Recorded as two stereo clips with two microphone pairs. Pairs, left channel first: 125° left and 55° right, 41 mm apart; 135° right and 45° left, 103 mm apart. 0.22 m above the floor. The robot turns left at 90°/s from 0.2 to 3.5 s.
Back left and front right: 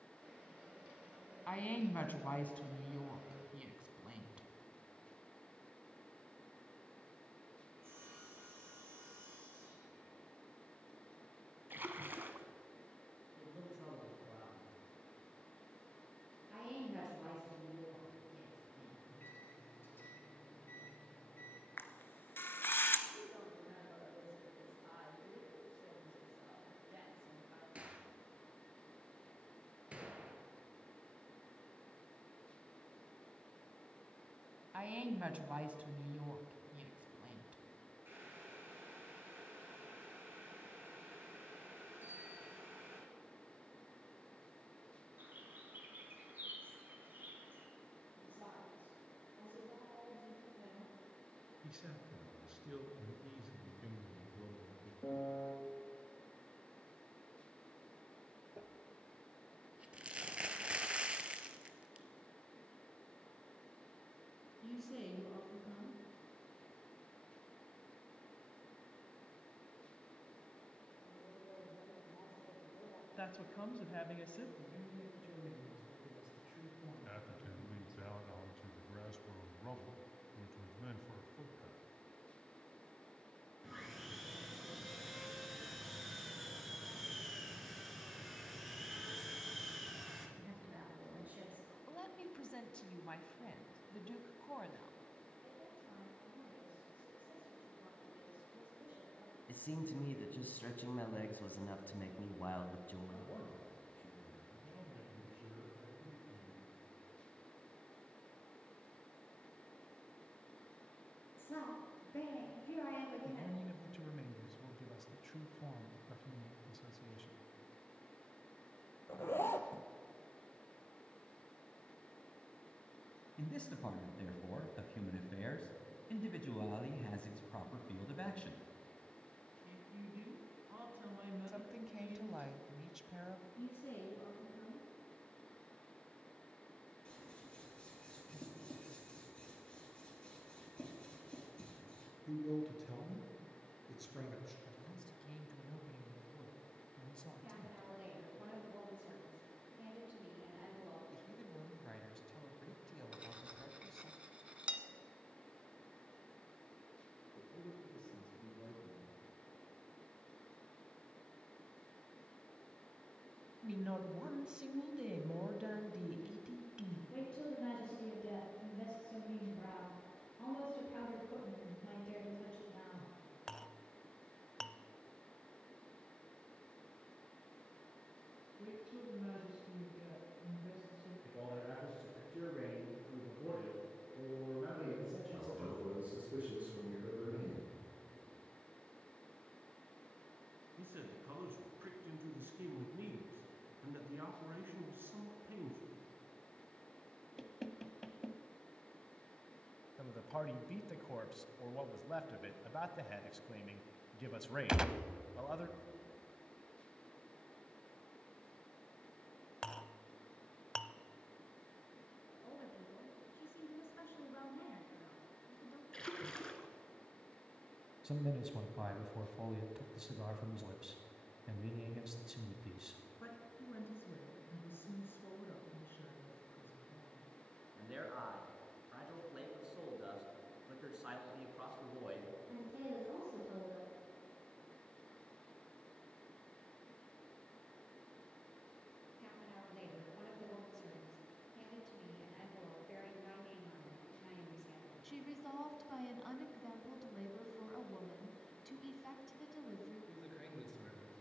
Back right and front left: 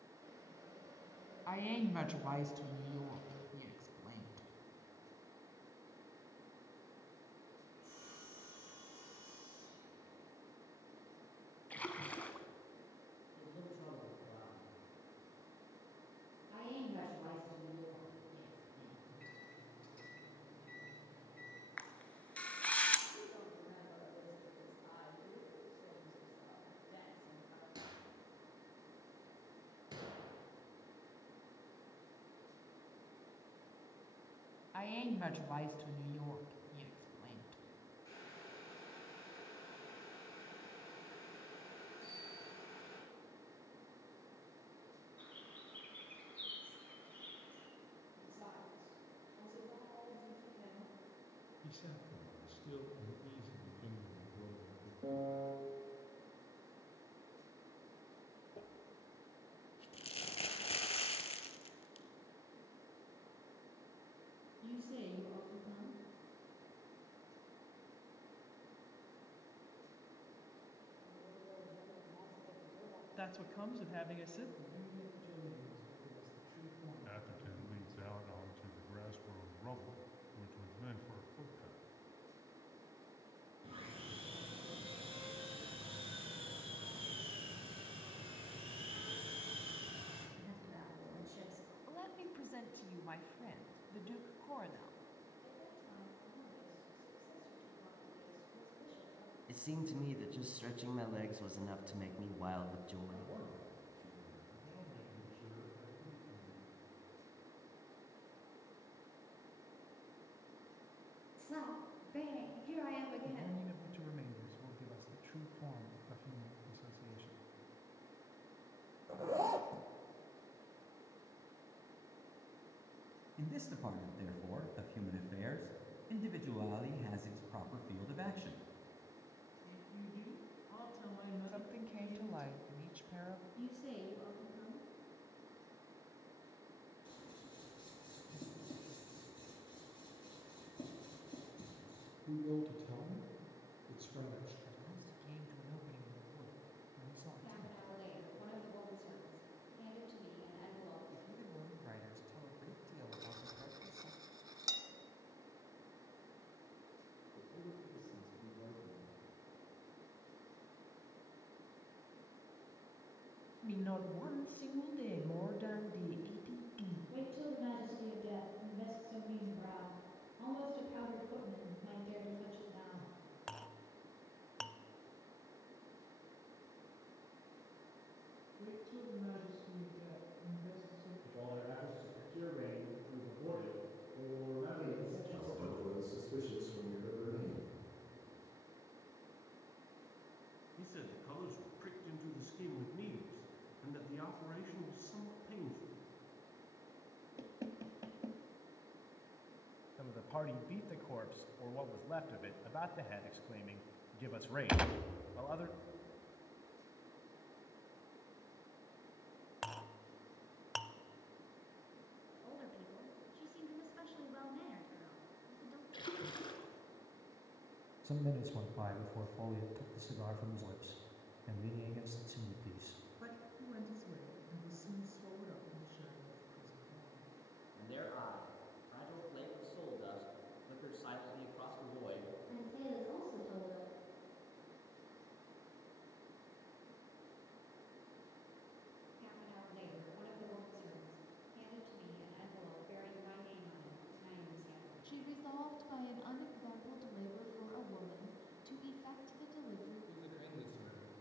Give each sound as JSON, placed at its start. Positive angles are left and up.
{"t": 1.5, "sound": "a woman speaking", "azimuth_deg": 180, "distance_m": 1.5}
{"t": 7.7, "sound": "sawing", "azimuth_deg": -70, "distance_m": 6.5}
{"t": 11.7, "sound": "a splash", "azimuth_deg": -65, "distance_m": 1.2}
{"t": 13.3, "sound": "a man speaking", "azimuth_deg": -125, "distance_m": 6.5}
{"t": 16.5, "sound": "a woman speaking", "azimuth_deg": 15, "distance_m": 4.0}
{"t": 19.1, "sound": "a microwave", "azimuth_deg": 145, "distance_m": 4.0}
{"t": 21.8, "sound": "a camera shutter", "azimuth_deg": 150, "distance_m": 1.0}
{"t": 23.1, "sound": "a woman speaking", "azimuth_deg": -85, "distance_m": 5.5}
{"t": 27.8, "sound": "a gunshot", "azimuth_deg": 0, "distance_m": 1.6}
{"t": 34.7, "sound": "a woman speaking", "azimuth_deg": -70, "distance_m": 1.4}
{"t": 38.0, "sound": "boiling", "azimuth_deg": -80, "distance_m": 5.0}
{"t": 42.0, "sound": "a bicycle bell", "azimuth_deg": 110, "distance_m": 4.5}
{"t": 45.2, "sound": "a bird", "azimuth_deg": -65, "distance_m": 2.5}
{"t": 48.2, "sound": "a woman speaking", "azimuth_deg": -25, "distance_m": 6.5}
{"t": 51.6, "sound": "a man speaking", "azimuth_deg": -125, "distance_m": 2.5}
{"t": 55.0, "sound": "a piano", "azimuth_deg": 80, "distance_m": 2.0}
{"t": 58.6, "sound": "crumpling", "azimuth_deg": -120, "distance_m": 1.1}
{"t": 64.6, "sound": "a woman speaking", "azimuth_deg": 40, "distance_m": 3.5}
{"t": 71.0, "sound": "a woman speaking", "azimuth_deg": 140, "distance_m": 5.5}
{"t": 73.2, "sound": "a woman speaking", "azimuth_deg": 150, "distance_m": 1.2}
{"t": 74.6, "sound": "a man speaking", "azimuth_deg": 10, "distance_m": 5.0}
{"t": 77.0, "sound": "a man speaking", "azimuth_deg": 175, "distance_m": 1.1}
{"t": 83.6, "sound": "sawing", "azimuth_deg": 30, "distance_m": 3.0}
{"t": 90.4, "sound": "a woman speaking", "azimuth_deg": -10, "distance_m": 4.0}
{"t": 91.9, "sound": "a woman speaking", "azimuth_deg": 165, "distance_m": 1.2}
{"t": 95.4, "sound": "a woman speaking", "azimuth_deg": -100, "distance_m": 7.0}
{"t": 99.5, "sound": "a man speaking", "azimuth_deg": 120, "distance_m": 1.3}
{"t": 103.1, "sound": "a man speaking", "azimuth_deg": 90, "distance_m": 3.5}
{"t": 104.5, "sound": "a man speaking", "azimuth_deg": -40, "distance_m": 6.5}
{"t": 111.4, "sound": "a woman speaking", "azimuth_deg": 145, "distance_m": 4.5}
{"t": 113.2, "sound": "a man speaking", "azimuth_deg": 50, "distance_m": 1.2}
{"t": 119.1, "sound": "a zipper", "azimuth_deg": 105, "distance_m": 1.0}
{"t": 123.4, "sound": "a man speaking", "azimuth_deg": 90, "distance_m": 1.2}
{"t": 129.6, "sound": "a woman speaking", "azimuth_deg": -85, "distance_m": 2.5}
{"t": 131.5, "sound": "a woman speaking", "azimuth_deg": -5, "distance_m": 1.0}
{"t": 133.6, "sound": "a woman speaking", "azimuth_deg": 140, "distance_m": 2.5}
{"t": 137.1, "sound": "scissors", "azimuth_deg": -175, "distance_m": 4.5}
{"t": 142.3, "sound": "a man speaking", "azimuth_deg": 35, "distance_m": 3.5}
{"t": 144.7, "sound": "a man speaking", "azimuth_deg": 95, "distance_m": 1.5}
{"t": 147.4, "sound": "a woman speaking", "azimuth_deg": -105, "distance_m": 6.5}
{"t": 151.1, "sound": "a man speaking", "azimuth_deg": 60, "distance_m": 1.8}
{"t": 153.1, "sound": "cutlery clinking", "azimuth_deg": 0, "distance_m": 1.1}
{"t": 157.3, "sound": "a man speaking", "azimuth_deg": -175, "distance_m": 4.5}
{"t": 163.6, "sound": "a woman speaking", "azimuth_deg": -90, "distance_m": 1.7}
{"t": 167.1, "sound": "a woman speaking", "azimuth_deg": 60, "distance_m": 5.0}
{"t": 173.5, "sound": "a clink", "azimuth_deg": 160, "distance_m": 0.5}
{"t": 178.6, "sound": "a woman speaking", "azimuth_deg": 0, "distance_m": 2.5}
{"t": 181.2, "sound": "a man speaking", "azimuth_deg": 30, "distance_m": 3.0}
{"t": 184.8, "sound": "a man speaking", "azimuth_deg": -10, "distance_m": 6.5}
{"t": 190.8, "sound": "a man speaking", "azimuth_deg": -70, "distance_m": 2.5}
{"t": 197.4, "sound": "knocking", "azimuth_deg": 50, "distance_m": 0.8}
{"t": 200.0, "sound": "a man speaking", "azimuth_deg": -170, "distance_m": 1.0}
{"t": 204.7, "sound": "a gunshot", "azimuth_deg": -20, "distance_m": 0.7}
{"t": 209.6, "sound": "a clink", "azimuth_deg": 140, "distance_m": 0.5}
{"t": 212.3, "sound": "a woman speaking", "azimuth_deg": 125, "distance_m": 3.0}
{"t": 215.9, "sound": "a splash", "azimuth_deg": -170, "distance_m": 1.5}
{"t": 218.0, "sound": "a man speaking", "azimuth_deg": 5, "distance_m": 1.1}
{"t": 223.2, "sound": "a woman speaking", "azimuth_deg": 105, "distance_m": 3.0}
{"t": 227.8, "sound": "a man speaking", "azimuth_deg": -125, "distance_m": 3.0}
{"t": 232.5, "sound": "a woman speaking", "azimuth_deg": -75, "distance_m": 3.0}
{"t": 239.2, "sound": "a woman speaking", "azimuth_deg": 45, "distance_m": 5.5}
{"t": 245.0, "sound": "a woman speaking", "azimuth_deg": -150, "distance_m": 1.8}
{"t": 250.1, "sound": "a man speaking", "azimuth_deg": -155, "distance_m": 3.5}